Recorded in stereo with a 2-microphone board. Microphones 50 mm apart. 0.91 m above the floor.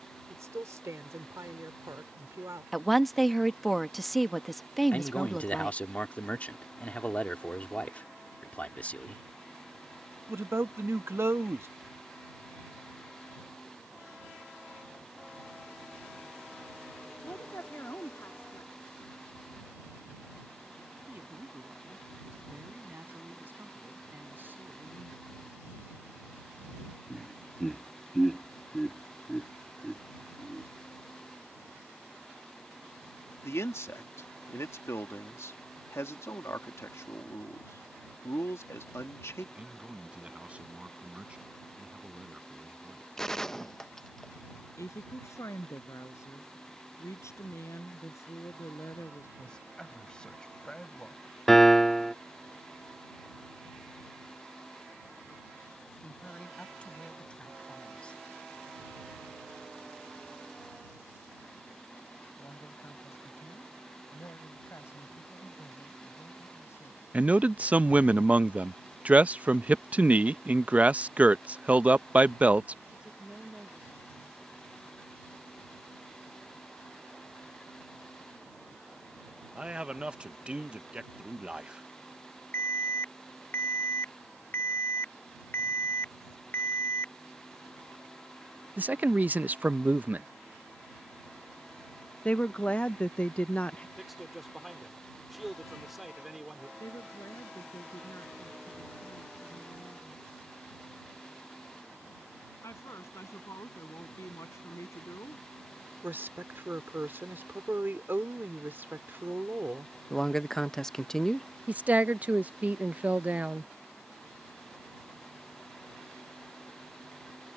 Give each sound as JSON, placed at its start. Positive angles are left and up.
{"t": 0.3, "sound": "a woman speaking", "side_deg": -85}
{"t": 2.7, "sound": "a woman speaking", "side_deg": 5}
{"t": 4.9, "sound": "a man speaking", "side_deg": 30}
{"t": 10.3, "sound": "a man speaking", "side_deg": -55}
{"t": 17.2, "sound": "a woman speaking", "side_deg": 55}
{"t": 21.1, "sound": "a man speaking", "side_deg": -40}
{"t": 27.1, "sound": "laughter", "side_deg": 5}
{"t": 33.4, "sound": "a man speaking", "side_deg": 65}
{"t": 39.5, "sound": "a man speaking", "side_deg": -25}
{"t": 43.2, "sound": "a gunshot", "side_deg": 10}
{"t": 44.8, "sound": "a woman speaking", "side_deg": 75}
{"t": 49.4, "sound": "a man speaking", "side_deg": 20}
{"t": 51.5, "sound": "a piano", "side_deg": 5}
{"t": 56.0, "sound": "a woman speaking", "side_deg": 20}
{"t": 62.4, "sound": "a man speaking", "side_deg": 65}
{"t": 67.1, "sound": "a man speaking", "side_deg": -30}
{"t": 72.9, "sound": "a woman speaking", "side_deg": -15}
{"t": 79.5, "sound": "a man speaking", "side_deg": -20}
{"t": 82.5, "sound": "an alarm", "side_deg": 45}
{"t": 88.8, "sound": "a man speaking", "side_deg": -35}
{"t": 92.2, "sound": "a woman speaking", "side_deg": 25}
{"t": 94.0, "sound": "a man speaking", "side_deg": 0}
{"t": 96.8, "sound": "a woman speaking", "side_deg": 85}
{"t": 102.6, "sound": "a woman speaking", "side_deg": 75}
{"t": 106.0, "sound": "a woman speaking", "side_deg": -45}
{"t": 110.1, "sound": "a man speaking", "side_deg": 10}
{"t": 111.7, "sound": "a woman speaking", "side_deg": -30}